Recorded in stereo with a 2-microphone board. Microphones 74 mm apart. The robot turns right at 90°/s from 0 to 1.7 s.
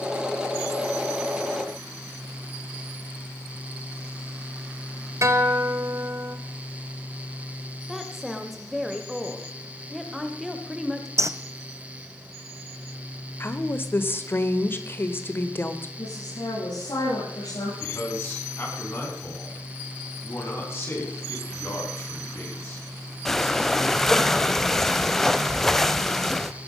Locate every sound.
5.2 s a guitar: 45° right (ahead or behind), 1.1 m
7.9 s a woman speaking: 5° right (ahead or behind), 1.1 m
11.2 s a bird: 45° right (ahead or behind), 0.6 m
13.4 s a woman speaking: 30° left (ahead or behind), 1.1 m
16.0 s a woman speaking: 65° left (ahead or behind), 8.5 m
17.8 s a man speaking: 35° left (ahead or behind), 4 m
23.2 s breathing: 5° left (ahead or behind), 0.6 m